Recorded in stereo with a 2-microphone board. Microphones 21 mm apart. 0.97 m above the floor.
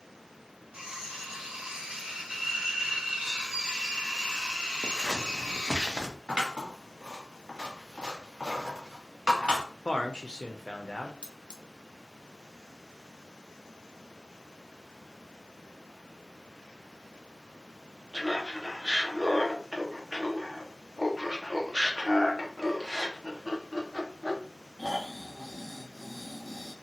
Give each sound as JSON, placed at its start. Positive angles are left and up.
{"t": 0.7, "sound": "cutlery clinking", "side_deg": -60, "distance_m": 0.8}
{"t": 4.8, "sound": "scissors", "side_deg": -25, "distance_m": 0.5}
{"t": 6.3, "sound": "scissors", "side_deg": -50, "distance_m": 1.4}
{"t": 9.8, "sound": "a man speaking", "side_deg": 40, "distance_m": 0.5}
{"t": 11.2, "sound": "cutlery clinking", "side_deg": 40, "distance_m": 0.6}
{"t": 18.1, "sound": "laughter", "side_deg": -20, "distance_m": 0.9}
{"t": 24.8, "sound": "snoring", "side_deg": -5, "distance_m": 0.7}